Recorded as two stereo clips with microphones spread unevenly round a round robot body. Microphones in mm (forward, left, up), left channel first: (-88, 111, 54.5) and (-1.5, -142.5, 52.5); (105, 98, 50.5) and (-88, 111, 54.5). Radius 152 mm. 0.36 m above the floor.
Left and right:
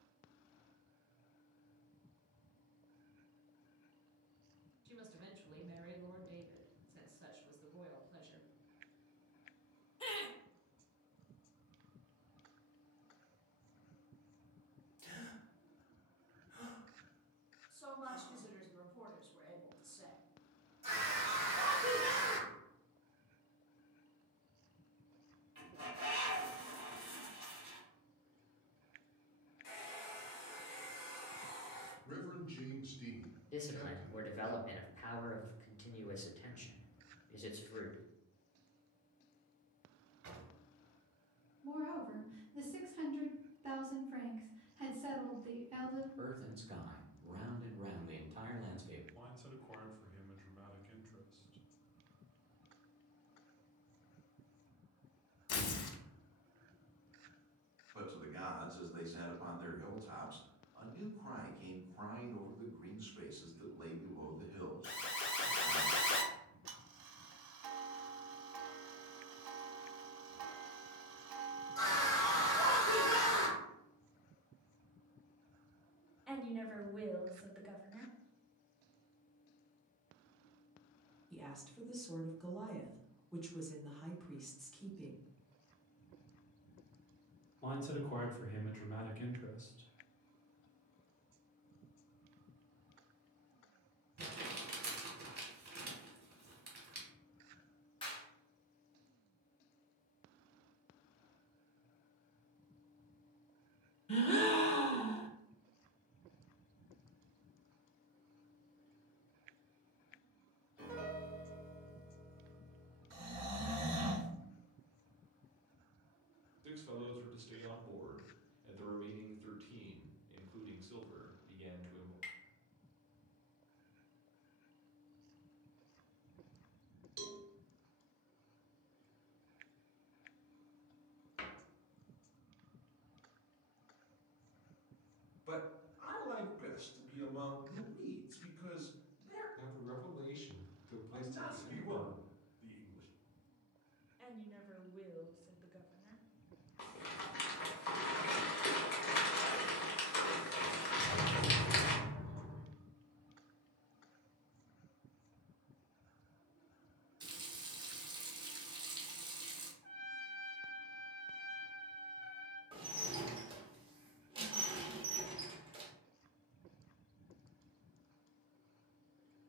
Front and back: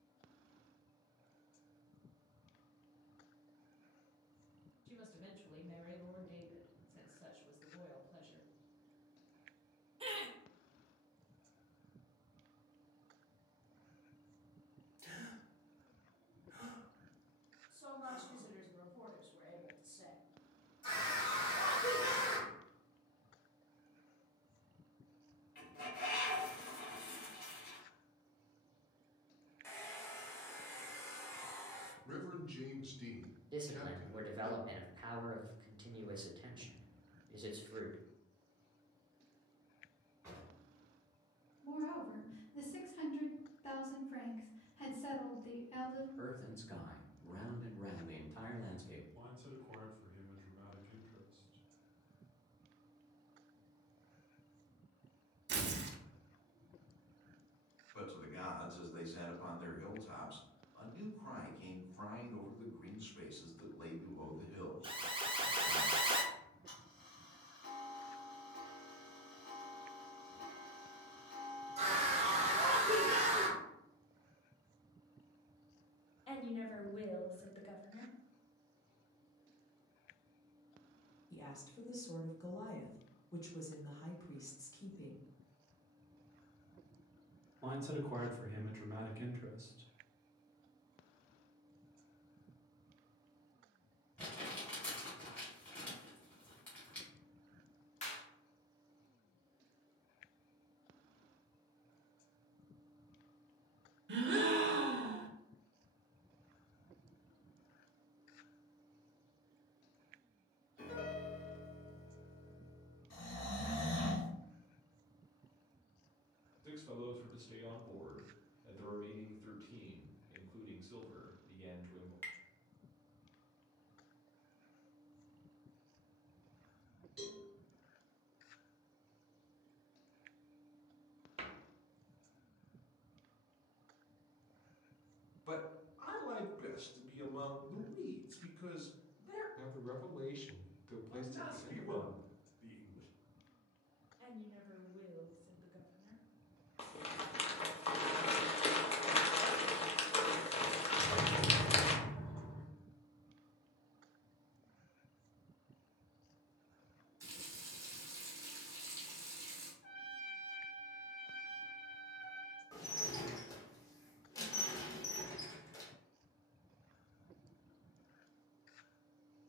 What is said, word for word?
She must eventually marry Lord David, since such was the royal pleasure. So much visitors and reporters were able to say. Reverend James Dean. Discipline or development of power of continuous attention is its fruit. Moreover, the six hundred thousand Franks had settled the elder earth and sky, round and round the entire landscape. Wines had acquired for him a dramatic interest. But to the gods, as they sat upon their hilltops, a new cry came crying over the green spaces that lay below the hills. And you never will, said the governor. He asked for the sword of Goliath, which was in the high priest's keeping. Wines had acquired for him a dramatic interest. Six fellows were to stay on board, and the remaining thirteen, including Silver, began to embark. But I like best to be among the weeds because there have a revelation to a place to be among the English. And you never will, said the governor.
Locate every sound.
4.8 s a woman speaking: 105° right, 1.2 m
10.0 s laughter: 155° left, 0.8 m
15.0 s a gasp: 115° left, 1.5 m
17.7 s a woman speaking: 165° right, 1.4 m
20.8 s a scream: 35° right, 1.4 m
25.6 s a bird: 10° right, 1.6 m
29.6 s a hair dryer: 75° left, 0.9 m
32.0 s a man speaking: 85° left, 1.5 m
33.5 s a man speaking: 135° left, 0.9 m
40.2 s a drawer: 105° right, 0.9 m
41.6 s a woman speaking: 25° right, 1.0 m
46.2 s a man speaking: 55° right, 1.2 m
49.1 s a man speaking: 165° right, 0.9 m
55.5 s tearing paper: 145° left, 0.5 m
57.9 s a man speaking: 5° left, 2.0 m
64.8 s an alarm: 120° left, 0.8 m
66.3 s ticking: 60° right, 0.5 m
71.8 s a scream: 175° left, 1.0 m
76.3 s a woman speaking: 15° left, 1.1 m
81.3 s a woman speaking: 20° left, 1.0 m
87.6 s a man speaking: 115° left, 0.8 m
94.2 s crumpling: 80° right, 1.4 m
98.0 s a clap: 40° left, 1.1 m
104.1 s a gasp: 175° left, 0.6 m
110.8 s a piano: 10° left, 1.7 m
113.1 s snoring: 5° right, 1.8 m
116.6 s a man speaking: 120° right, 1.1 m
122.2 s tapping: 70° left, 0.9 m
127.2 s a cowbell: 95° right, 0.9 m
131.4 s a cupboard door: 120° left, 0.7 m
135.5 s a man speaking: 55° left, 1.7 m
139.6 s a man speaking: 75° left, 1.3 m
141.1 s a man speaking: 5° right, 1.2 m
144.2 s a woman speaking: 155° right, 0.9 m
146.8 s a rattle: 55° left, 0.6 m
151.0 s a whoosh: 110° left, 1.5 m
157.2 s a running tap: 125° right, 0.7 m
159.8 s a trumpet: 30° left, 1.3 m
162.7 s dishes clattering: 40° right, 0.6 m